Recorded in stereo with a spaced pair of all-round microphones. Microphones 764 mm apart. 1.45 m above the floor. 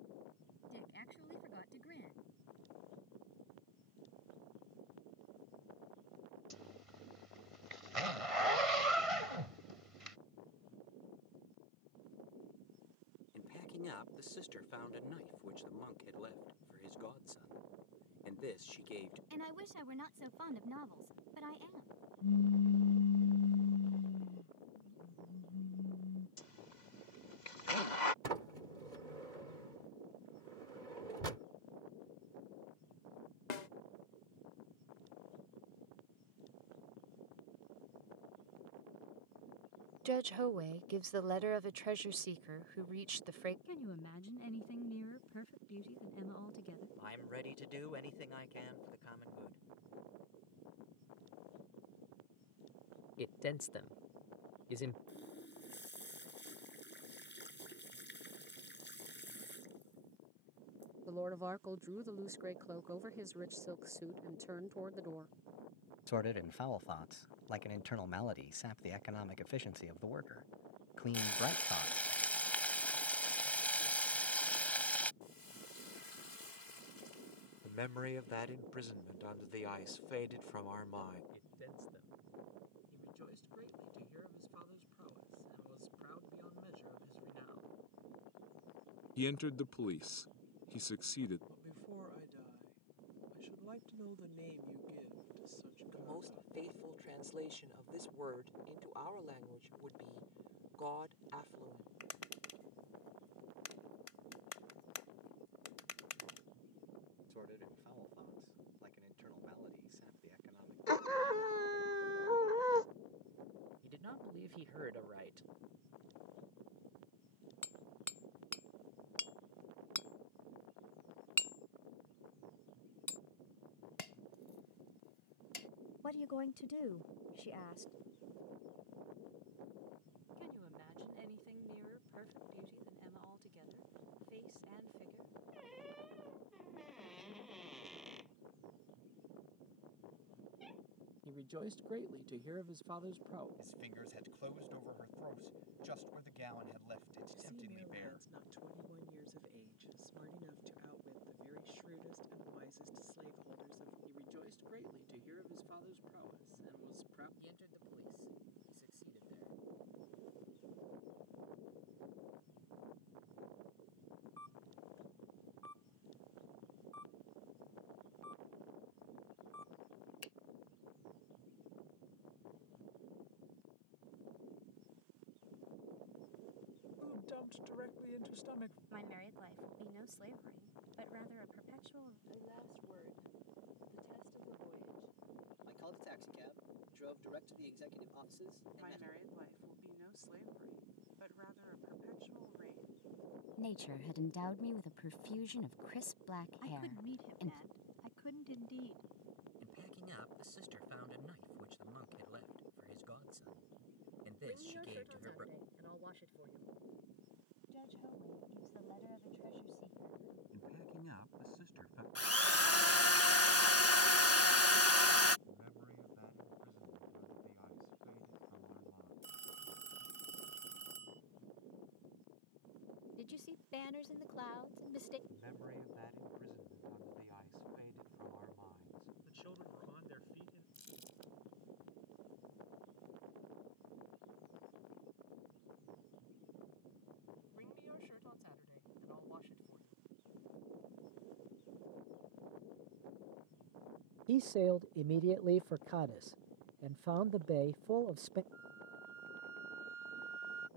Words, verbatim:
Dick actually forgot to grin. In packing up, the sister found a knife which the monk had left for his godson. And this she gave to... And I wish I were not so fond of novels, but I am. Judge Howay gives the letter of a treasure seeker who reached the Frey... Can you imagine anything nearer perfect beauty than Emma altogether? I'm ready to do anything I can for the common good. It dents them. Is in... The Lord of Arkle drew the loose gray cloak over his rich silk suit and turned toward the door. Sordid and foul thoughts, like an internal malady, sap the economic efficiency of the worker. Clean, bright thoughts. The memory of that imprisonment under the ice faded from our mind. It dents them. He rejoiced greatly to hear of his father's prowess, and was proud beyond measure of his renown. He entered the police. He succeeded. But before I die, I should like to know the name you give to such The most faithful translation of this word into our language would be God affluent. Sordid and foul thoughts, like an internal malady, sap the economic... He did not believe he heard aright. What are you going to do? She asked. Can you imagine anything nearer perfect beauty than Emma altogether, face and figure? He rejoiced greatly to hear of his father's prowess. His fingers had closed over her throat, just where the gown had left it temptingly bare. Not twenty-one years of age, smart enough to outwit the very shrewdest and wisest slaveholders of... He rejoiced greatly to hear of his father's prowess, and was proud... He entered the police. He succeeded there. Dumped directly into stomach. My married life will be no slavery, but rather a perpetual... The last word. The test of the voyage. I called a taxicab, drove direct to the executive offices, and... My married life will be no slavery, but rather a perpetual reign. Nature had endowed me with a profusion of crisp black hair. I couldn't meet him, and Ned. I couldn't indeed. In packing up, the sister found a knife which the monk had left for his godson. And this she gave to her brother. And I'll wash it for you. Judge Howay gives the letter of a treasure seeker. In packing up, the sister found... The memory of that imprisonment under the ice faded from our minds. Did you see banners in the clouds and mistake... The memory of that imprisonment under the ice faded from our minds. The children were on their feet and... shirt on Saturday, and I'll wash it for you. He sailed immediately for Cadiz and found the bay full of spa-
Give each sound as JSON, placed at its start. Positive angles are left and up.
{"t": 0.7, "sound": "a woman speaking", "side_deg": 15}
{"t": 6.5, "sound": "a zipper", "side_deg": -45}
{"t": 13.3, "sound": "a man speaking", "side_deg": 80}
{"t": 19.3, "sound": "a woman speaking", "side_deg": -25}
{"t": 22.2, "sound": "a pop", "side_deg": 50}
{"t": 26.4, "sound": "a zipper", "side_deg": 65}
{"t": 28.2, "sound": "a sliding door", "side_deg": -75}
{"t": 33.5, "sound": "a snare drum", "side_deg": 65}
{"t": 40.0, "sound": "a woman speaking", "side_deg": -55}
{"t": 43.6, "sound": "a woman speaking", "side_deg": 20}
{"t": 47.0, "sound": "a man speaking", "side_deg": 65}
{"t": 53.2, "sound": "a man speaking", "side_deg": 70}
{"t": 55.1, "sound": "a running tap", "side_deg": 15}
{"t": 61.1, "sound": "a woman speaking", "side_deg": -5}
{"t": 66.1, "sound": "a man speaking", "side_deg": 45}
{"t": 71.1, "sound": "frying", "side_deg": 0}
{"t": 75.2, "sound": "frying", "side_deg": 65}
{"t": 77.6, "sound": "a man speaking", "side_deg": 75}
{"t": 81.3, "sound": "a man speaking", "side_deg": -50}
{"t": 82.9, "sound": "a man speaking", "side_deg": 50}
{"t": 89.2, "sound": "a man speaking", "side_deg": 25}
{"t": 91.5, "sound": "a woman speaking", "side_deg": -50}
{"t": 95.9, "sound": "a woman speaking", "side_deg": 85}
{"t": 102.0, "sound": "tapping", "side_deg": 45}
{"t": 107.3, "sound": "a man speaking", "side_deg": -80}
{"t": 110.9, "sound": "a scream", "side_deg": 60}
{"t": 113.8, "sound": "a man speaking", "side_deg": -75}
{"t": 117.6, "sound": "hammering", "side_deg": 25}
{"t": 124.0, "sound": "chopping", "side_deg": 55}
{"t": 126.0, "sound": "a woman speaking", "side_deg": 50}
{"t": 130.4, "sound": "a woman speaking", "side_deg": -85}
{"t": 135.5, "sound": "a squeak", "side_deg": 0}
{"t": 141.2, "sound": "a man speaking", "side_deg": -5}
{"t": 143.6, "sound": "a man speaking", "side_deg": 35}
{"t": 147.3, "sound": "a woman speaking", "side_deg": -15}
{"t": 154.1, "sound": "a man speaking", "side_deg": -15}
{"t": 157.4, "sound": "a man speaking", "side_deg": 45}
{"t": 164.4, "sound": "a camera shutter", "side_deg": 5}
{"t": 170.2, "sound": "a finger snap", "side_deg": 55}
{"t": 177.0, "sound": "a woman speaking", "side_deg": 55}
{"t": 178.9, "sound": "a woman speaking", "side_deg": -35}
{"t": 182.3, "sound": "a woman speaking", "side_deg": 90}
{"t": 185.7, "sound": "a man speaking", "side_deg": 90}
{"t": 188.8, "sound": "a woman speaking", "side_deg": -35}
{"t": 193.6, "sound": "a woman speaking", "side_deg": 35}
{"t": 196.6, "sound": "a woman speaking", "side_deg": 25}
{"t": 199.6, "sound": "a man speaking", "side_deg": -20}
{"t": 204.5, "sound": "a woman speaking", "side_deg": -15}
{"t": 207.7, "sound": "a woman speaking", "side_deg": 40}
{"t": 210.5, "sound": "a man speaking", "side_deg": 20}
{"t": 212.2, "sound": "a drill", "side_deg": 20}
{"t": 215.5, "sound": "a man speaking", "side_deg": -25}
{"t": 219.2, "sound": "a phone ringing", "side_deg": -40}
{"t": 223.2, "sound": "a woman speaking", "side_deg": 60}
{"t": 225.3, "sound": "a man speaking", "side_deg": -30}
{"t": 229.2, "sound": "a man speaking", "side_deg": 55}
{"t": 230.7, "sound": "crumpling", "side_deg": 70}
{"t": 237.6, "sound": "a woman speaking", "side_deg": 25}
{"t": 244.3, "sound": "a man speaking", "side_deg": -65}
{"t": 248.5, "sound": "a flute", "side_deg": -25}